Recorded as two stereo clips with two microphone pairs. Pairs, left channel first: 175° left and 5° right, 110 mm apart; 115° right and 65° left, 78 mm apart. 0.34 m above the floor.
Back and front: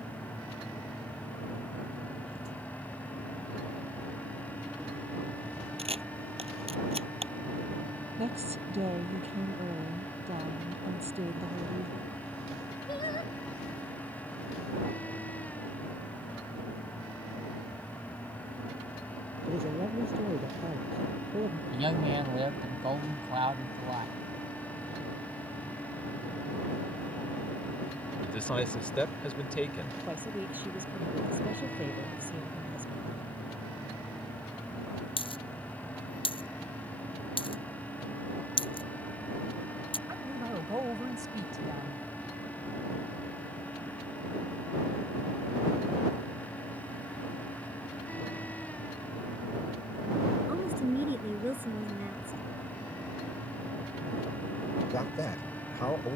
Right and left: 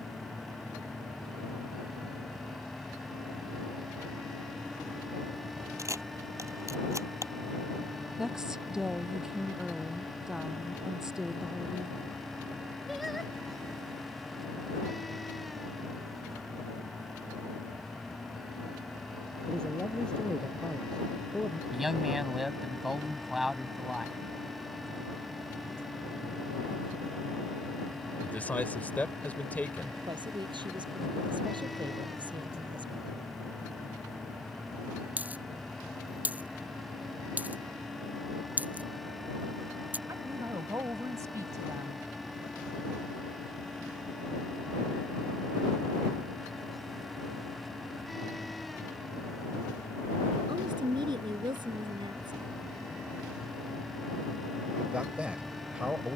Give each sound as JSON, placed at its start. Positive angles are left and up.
{"t": 5.8, "sound": "a camera shutter", "azimuth_deg": 15}
{"t": 8.2, "sound": "a woman speaking", "azimuth_deg": -15}
{"t": 12.9, "sound": "singing", "azimuth_deg": 155}
{"t": 19.5, "sound": "a man speaking", "azimuth_deg": -35}
{"t": 21.7, "sound": "a man speaking", "azimuth_deg": -20}
{"t": 28.2, "sound": "a man speaking", "azimuth_deg": -130}
{"t": 30.0, "sound": "a woman speaking", "azimuth_deg": 65}
{"t": 35.2, "sound": "a dropped coin", "azimuth_deg": 135}
{"t": 40.1, "sound": "a woman speaking", "azimuth_deg": 40}
{"t": 50.5, "sound": "a woman speaking", "azimuth_deg": 65}
{"t": 54.9, "sound": "a man speaking", "azimuth_deg": 135}